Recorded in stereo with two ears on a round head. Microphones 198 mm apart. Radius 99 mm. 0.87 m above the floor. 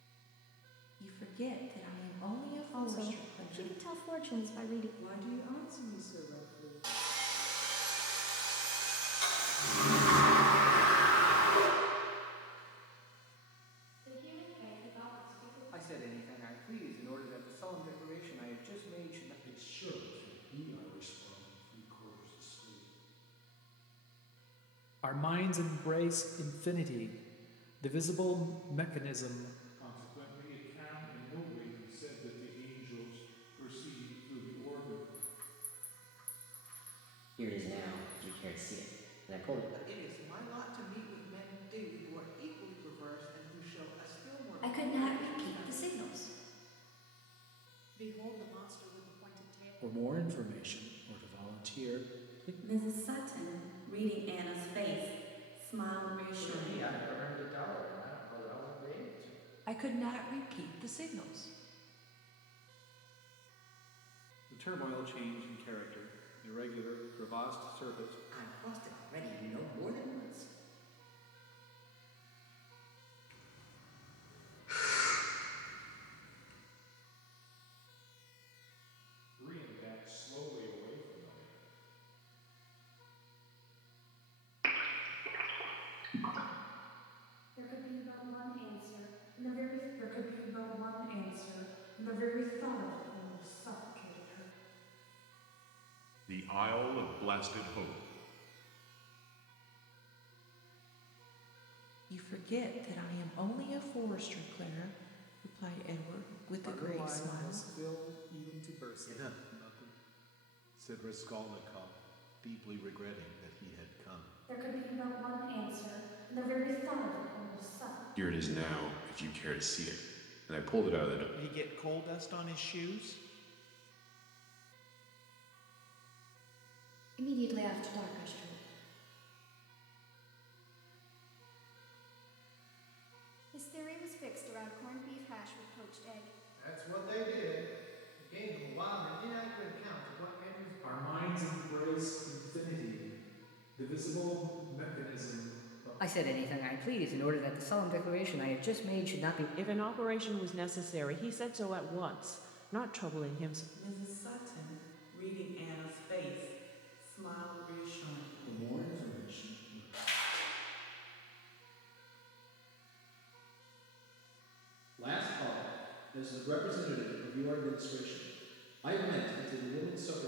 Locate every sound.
1.0 s a woman speaking: 40° left (ahead or behind), 1.3 m
2.7 s a woman speaking: 10° left (ahead or behind), 0.8 m
5.0 s a woman speaking: 55° left (ahead or behind), 1.6 m
6.8 s sawing: 20° right (ahead or behind), 0.9 m
9.2 s a sliding door: 70° left (ahead or behind), 4.5 m
14.1 s a woman speaking: 50° right (ahead or behind), 4 m
15.7 s a man speaking: 10° left (ahead or behind), 1.5 m
19.4 s a man speaking: 60° left (ahead or behind), 3.5 m
25.0 s a man speaking: 30° left (ahead or behind), 0.5 m
29.8 s a man speaking: 45° left (ahead or behind), 1.6 m
35.1 s a rattle: 5° left (ahead or behind), 0.8 m
37.4 s a man speaking: 25° right (ahead or behind), 1.1 m
39.7 s a woman speaking: 25° right (ahead or behind), 2 m
44.6 s a woman speaking: 55° left (ahead or behind), 1.8 m
48.0 s a woman speaking: 45° right (ahead or behind), 1.6 m
49.8 s a man speaking: 35° right (ahead or behind), 0.9 m
52.6 s a woman speaking: 50° right (ahead or behind), 2.5 m
56.4 s a man speaking: 65° left (ahead or behind), 2 m
59.7 s a woman speaking: 5° right (ahead or behind), 1.4 m
64.5 s a man speaking: 30° left (ahead or behind), 1.0 m
68.3 s a man speaking: 50° right (ahead or behind), 2 m
73.3 s breathing: 70° left (ahead or behind), 1.0 m
79.4 s a man speaking: 75° left (ahead or behind), 3.5 m
84.6 s a gasp: 20° right (ahead or behind), 2 m
87.6 s a woman speaking: 40° left (ahead or behind), 3 m
90.0 s a woman speaking: 75° left (ahead or behind), 5 m
96.3 s a man speaking: 55° right (ahead or behind), 0.9 m
102.1 s a woman speaking: 45° left (ahead or behind), 0.9 m
106.7 s a man speaking: 10° left (ahead or behind), 1.0 m
109.1 s a man speaking: 15° right (ahead or behind), 0.8 m
114.5 s a woman speaking: 20° right (ahead or behind), 4 m
118.2 s a man speaking: centre (ahead or behind), 0.9 m
121.4 s a man speaking: 40° left (ahead or behind), 0.6 m
127.2 s a woman speaking: 45° right (ahead or behind), 1.6 m
133.5 s a woman speaking: centre (ahead or behind), 1.6 m
136.6 s a man speaking: 80° left, 4 m
140.8 s a man speaking: 55° left (ahead or behind), 3 m
146.0 s a man speaking: 40° left (ahead or behind), 0.8 m
149.6 s a woman speaking: 5° right (ahead or behind), 0.5 m
153.7 s a woman speaking: 70° left (ahead or behind), 2.5 m
158.4 s a man speaking: 50° left (ahead or behind), 1.6 m
159.9 s a splash: 65° left (ahead or behind), 3 m
165.0 s a man speaking: 35° right (ahead or behind), 2.5 m